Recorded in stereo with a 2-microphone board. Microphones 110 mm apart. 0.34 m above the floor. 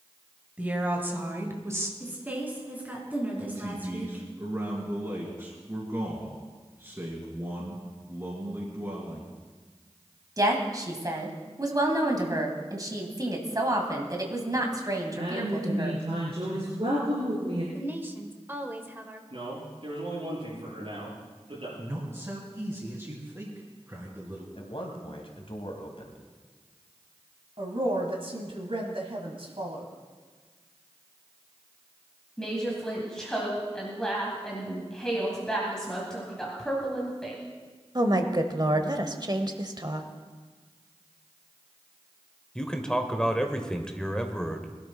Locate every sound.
0.6 s a woman speaking: 15° right (ahead or behind), 2 m; by 1.9 s 25° right (ahead or behind), 1.7 m
2.0 s a woman speaking: 15° right (ahead or behind), 3.5 m
3.4 s a man speaking: 25° right (ahead or behind), 2.5 m
10.4 s a woman speaking: 35° right (ahead or behind), 2.0 m
15.2 s a woman speaking: 60° right (ahead or behind), 4.5 m
17.7 s a woman speaking: 20° right (ahead or behind), 1.2 m
19.3 s a man speaking: 55° right (ahead or behind), 8 m
21.8 s a man speaking: 30° right (ahead or behind), 2.5 m
24.6 s a man speaking: 60° left (ahead or behind), 2 m
27.6 s a woman speaking: 55° right (ahead or behind), 1.7 m
32.4 s a woman speaking: 5° left (ahead or behind), 2.5 m
38.0 s a woman speaking: 40° right (ahead or behind), 1.1 m
42.5 s a man speaking: 5° left (ahead or behind), 1.1 m